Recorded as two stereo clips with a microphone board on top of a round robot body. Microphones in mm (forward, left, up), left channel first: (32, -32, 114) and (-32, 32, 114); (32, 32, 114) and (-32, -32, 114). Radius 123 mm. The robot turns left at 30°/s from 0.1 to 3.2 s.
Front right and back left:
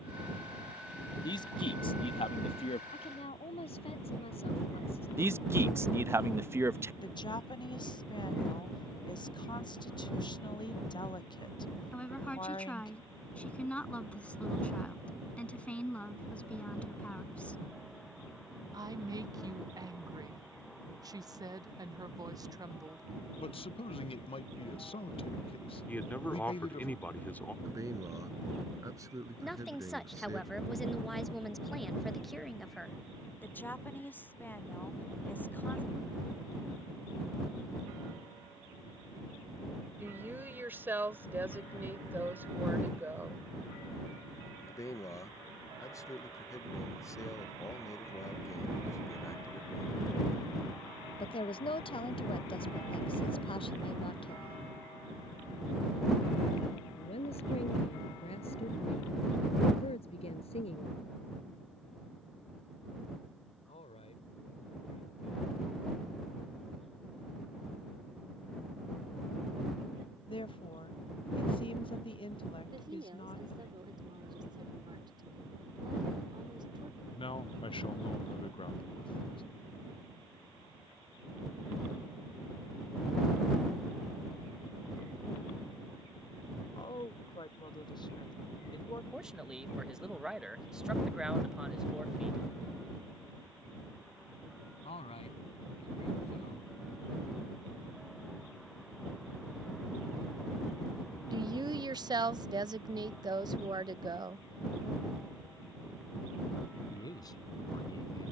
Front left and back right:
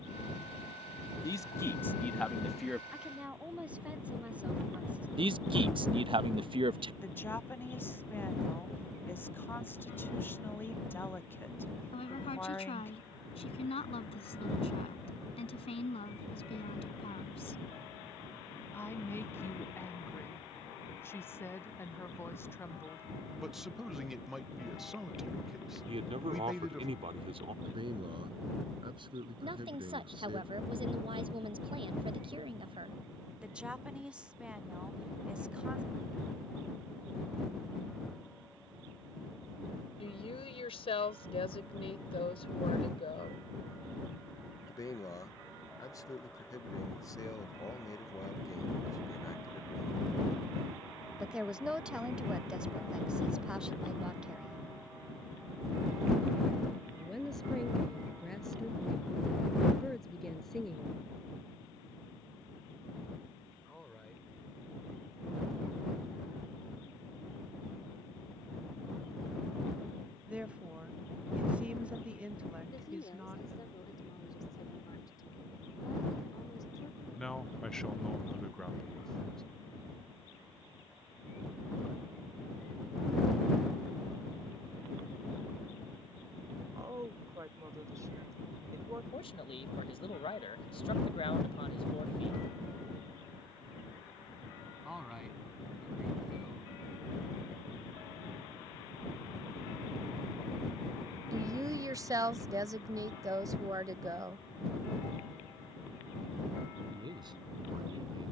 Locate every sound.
1.2 s a man speaking: 5° right; by 2.8 s 50° right
2.9 s a woman speaking: 50° right; by 5.1 s 60° right
5.2 s a man speaking: 160° right
7.0 s a woman speaking: 20° right
11.9 s a woman speaking: 30° left
18.7 s a woman speaking: 100° left
23.4 s a man speaking: 50° right
25.9 s a man speaking: 120° right
27.6 s a man speaking: 170° right
29.4 s a woman speaking: 135° right
33.4 s a woman speaking: 75° right
40.0 s a woman speaking: 65° left
44.7 s a man speaking: 5° left
51.2 s a woman speaking: 55° right
57.0 s a woman speaking: 40° right
63.7 s a man speaking: 40° right
70.3 s a woman speaking: 60° right
72.7 s a woman speaking: 95° left
77.1 s a man speaking: 40° right
86.8 s a woman speaking: 80° right
89.1 s a man speaking: 50° left
94.8 s a man speaking: 50° right
101.3 s a woman speaking: 175° left
106.9 s a man speaking: 95° right